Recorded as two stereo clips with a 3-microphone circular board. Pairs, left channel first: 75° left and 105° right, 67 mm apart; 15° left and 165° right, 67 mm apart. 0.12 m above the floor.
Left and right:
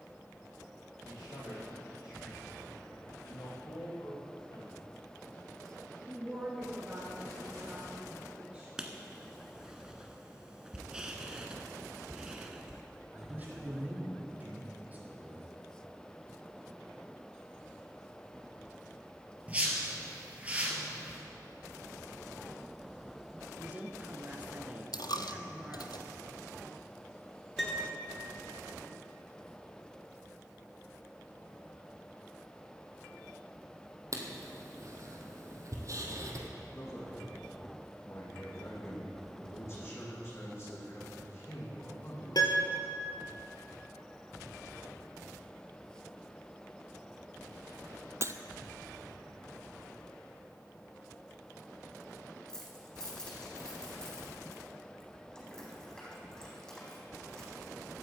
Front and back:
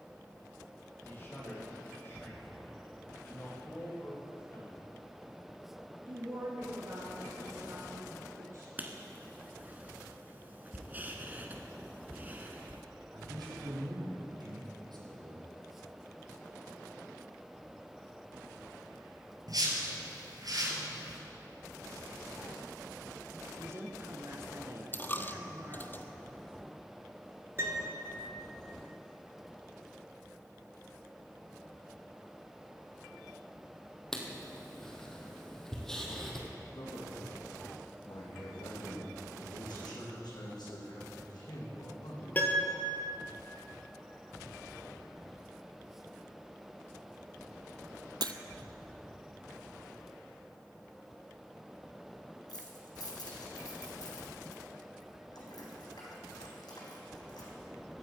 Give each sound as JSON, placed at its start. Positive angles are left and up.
{"t": 1.0, "sound": "a man speaking", "azimuth_deg": 75, "distance_m": 5.0}
{"t": 6.1, "sound": "a woman speaking", "azimuth_deg": -170, "distance_m": 2.0}
{"t": 8.8, "sound": "writing", "azimuth_deg": -170, "distance_m": 1.3}
{"t": 13.1, "sound": "a man speaking", "azimuth_deg": -170, "distance_m": 4.0}
{"t": 19.5, "sound": "a whoosh", "azimuth_deg": -175, "distance_m": 2.5}
{"t": 23.6, "sound": "a woman speaking", "azimuth_deg": -155, "distance_m": 1.7}
{"t": 24.9, "sound": "a dropped coin", "azimuth_deg": 75, "distance_m": 0.8}
{"t": 27.6, "sound": "a piano", "azimuth_deg": 160, "distance_m": 2.5}
{"t": 34.1, "sound": "writing", "azimuth_deg": -70, "distance_m": 1.9}
{"t": 36.7, "sound": "a man speaking", "azimuth_deg": 25, "distance_m": 5.5}
{"t": 42.4, "sound": "a piano", "azimuth_deg": 80, "distance_m": 1.4}
{"t": 48.2, "sound": "breaking glass", "azimuth_deg": -150, "distance_m": 0.6}
{"t": 52.5, "sound": "keys jangling", "azimuth_deg": -5, "distance_m": 4.0}